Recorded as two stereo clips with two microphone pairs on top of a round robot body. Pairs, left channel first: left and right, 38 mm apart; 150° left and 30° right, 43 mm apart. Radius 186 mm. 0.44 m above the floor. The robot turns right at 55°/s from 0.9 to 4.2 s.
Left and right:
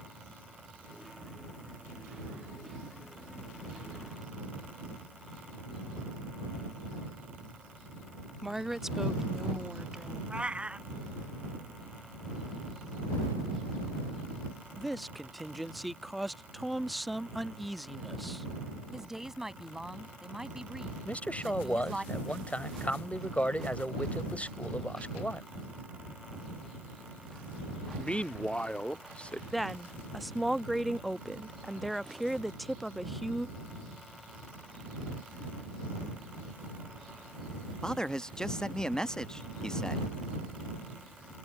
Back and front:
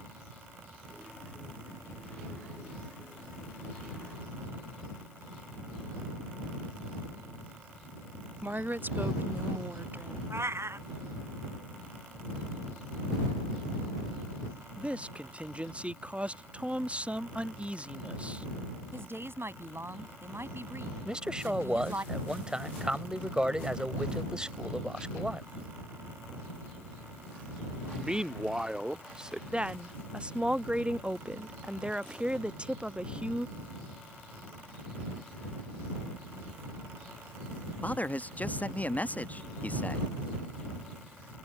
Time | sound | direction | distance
8.4 | a woman speaking | 10° right | ?
10.3 | a cat meowing | 30° right | ?
14.8 | a man speaking | straight ahead | ?
18.9 | a woman speaking | 10° right | ?
21.1 | a man speaking | 40° left | ?
28.0 | a man speaking | 40° left | ?
29.5 | a woman speaking | 5° left | ?
37.8 | a man speaking | 145° left | ?